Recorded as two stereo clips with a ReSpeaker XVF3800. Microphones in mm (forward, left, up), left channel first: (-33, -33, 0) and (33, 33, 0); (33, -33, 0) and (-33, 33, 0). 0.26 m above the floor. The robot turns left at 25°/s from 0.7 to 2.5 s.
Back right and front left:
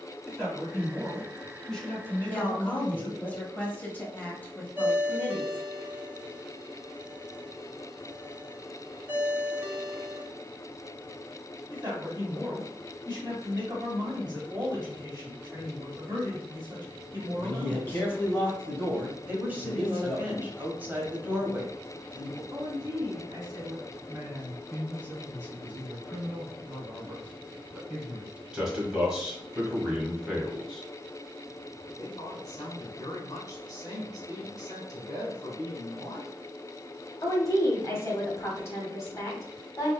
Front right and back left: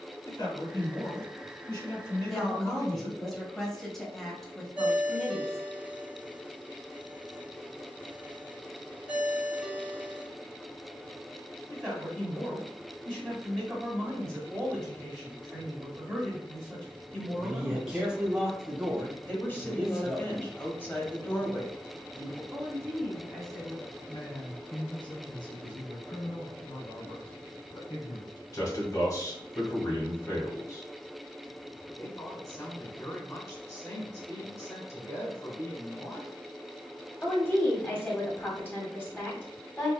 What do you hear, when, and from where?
0.2 s a man speaking: 30° right, 2.0 m; by 3.3 s 75° right, 2.0 m
2.3 s a woman speaking: 115° right, 0.9 m; by 5.6 s 125° right, 0.9 m
4.8 s a ringtone: 75° left, 1.0 m
11.7 s a man speaking: 50° left, 1.8 m
17.4 s a man speaking: 150° right, 1.2 m
19.3 s a woman speaking: 5° right, 1.1 m
22.5 s a woman speaking: 45° left, 1.8 m
24.1 s a man speaking: 35° right, 1.7 m
28.5 s a man speaking: 30° right, 1.5 m
32.0 s a woman speaking: 100° right, 1.6 m
37.2 s a woman speaking: 100° right, 1.4 m